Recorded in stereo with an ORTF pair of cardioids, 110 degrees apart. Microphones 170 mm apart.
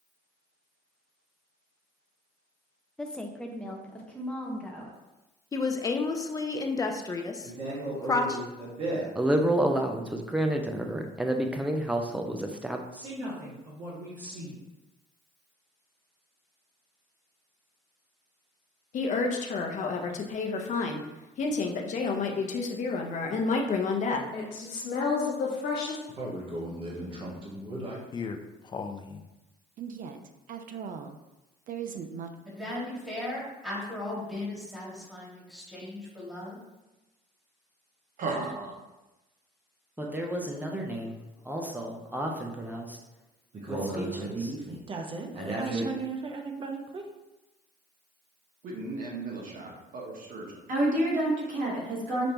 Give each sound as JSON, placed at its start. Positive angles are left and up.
{"t": 3.0, "sound": "a woman speaking", "azimuth_deg": 5, "distance_m": 0.5}
{"t": 5.5, "sound": "a woman speaking", "azimuth_deg": 20, "distance_m": 0.6}
{"t": 7.4, "sound": "a man speaking", "azimuth_deg": -35, "distance_m": 2.0}
{"t": 9.2, "sound": "a man speaking", "azimuth_deg": -5, "distance_m": 0.5}
{"t": 12.9, "sound": "a woman speaking", "azimuth_deg": -45, "distance_m": 2.5}
{"t": 18.9, "sound": "a woman speaking", "azimuth_deg": 45, "distance_m": 0.8}
{"t": 24.3, "sound": "a woman speaking", "azimuth_deg": 70, "distance_m": 1.5}
{"t": 26.1, "sound": "a man speaking", "azimuth_deg": -35, "distance_m": 1.5}
{"t": 28.1, "sound": "a man speaking", "azimuth_deg": 30, "distance_m": 0.5}
{"t": 29.8, "sound": "a woman speaking", "azimuth_deg": -55, "distance_m": 0.6}
{"t": 32.5, "sound": "a woman speaking", "azimuth_deg": -5, "distance_m": 2.5}
{"t": 38.2, "sound": "laughter", "azimuth_deg": -50, "distance_m": 1.1}
{"t": 40.0, "sound": "a man speaking", "azimuth_deg": -10, "distance_m": 0.8}
{"t": 43.5, "sound": "a man speaking", "azimuth_deg": -35, "distance_m": 1.0}
{"t": 44.9, "sound": "a woman speaking", "azimuth_deg": -30, "distance_m": 0.7}
{"t": 48.6, "sound": "a man speaking", "azimuth_deg": -55, "distance_m": 1.4}
{"t": 50.7, "sound": "a woman speaking", "azimuth_deg": -55, "distance_m": 1.8}